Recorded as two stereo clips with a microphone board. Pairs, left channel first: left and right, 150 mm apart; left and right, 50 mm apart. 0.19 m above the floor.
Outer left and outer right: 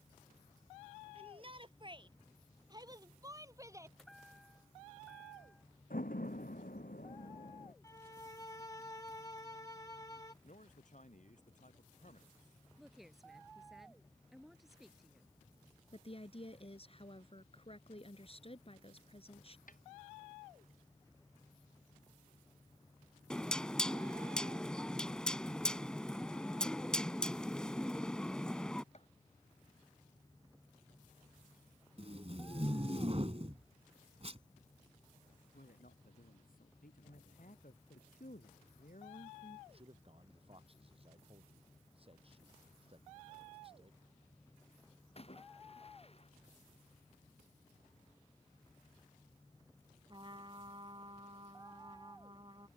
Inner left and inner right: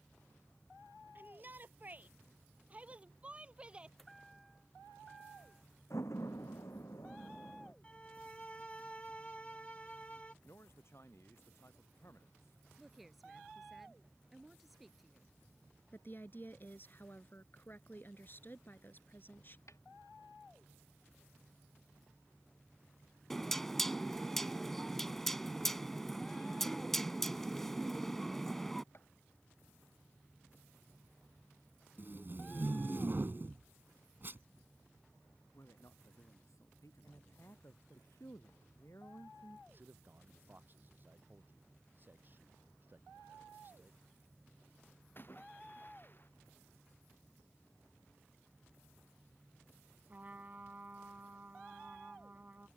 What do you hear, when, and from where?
1.1 s a shout: 40° right (ahead or behind); by 3.9 s 20° right (ahead or behind)
4.0 s a chime: 5° left (ahead or behind)
5.9 s a door slam: 70° left (ahead or behind)
7.8 s a violin: 25° left (ahead or behind)
10.4 s a man speaking: 55° left (ahead or behind)
12.8 s a woman speaking: centre (ahead or behind)
15.9 s a woman speaking: 40° left (ahead or behind)
19.7 s a snare drum: 65° left (ahead or behind)
23.3 s knocking: 5° left (ahead or behind)
28.9 s a gunshot: 45° left (ahead or behind)
32.0 s tape being pulled: 45° right (ahead or behind)
35.5 s a man speaking: 75° left (ahead or behind)
37.0 s a man speaking: 65° left (ahead or behind)
39.7 s a man speaking: 40° right (ahead or behind)
45.1 s a splash: 45° left (ahead or behind)
50.1 s a trumpet: 35° right (ahead or behind)